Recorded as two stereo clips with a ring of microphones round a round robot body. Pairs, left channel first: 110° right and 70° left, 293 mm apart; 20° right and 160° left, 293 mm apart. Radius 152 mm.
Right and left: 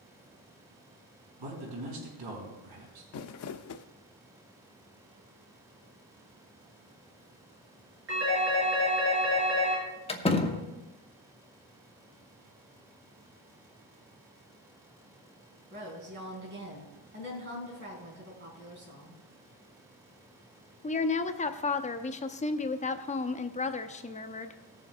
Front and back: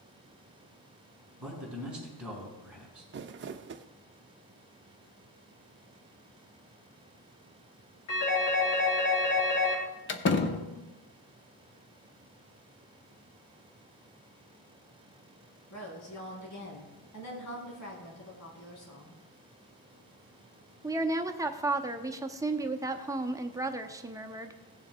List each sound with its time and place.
1.4 s a man speaking: 70° left, 4.5 m
3.1 s crumpling: 150° right, 0.5 m
8.1 s a phone ringing: 15° left, 5.5 m
10.1 s a door slam: 50° right, 0.9 m
15.7 s a woman speaking: 10° left, 4.5 m
20.8 s a woman speaking: 140° right, 0.7 m